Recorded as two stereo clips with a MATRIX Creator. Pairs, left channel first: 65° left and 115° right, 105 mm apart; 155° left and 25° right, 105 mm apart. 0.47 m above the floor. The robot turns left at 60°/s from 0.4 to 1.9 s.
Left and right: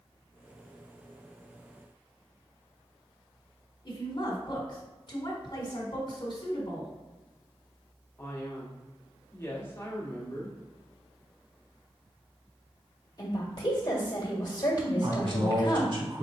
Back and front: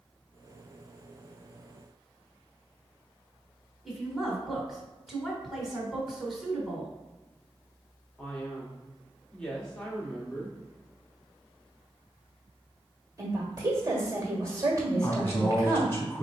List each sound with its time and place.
3.9 s a woman speaking: 65° left, 1.5 m
8.2 s a man speaking: 85° left, 1.3 m
13.2 s a woman speaking: 30° left, 1.7 m
15.0 s a woman speaking: 135° right, 1.4 m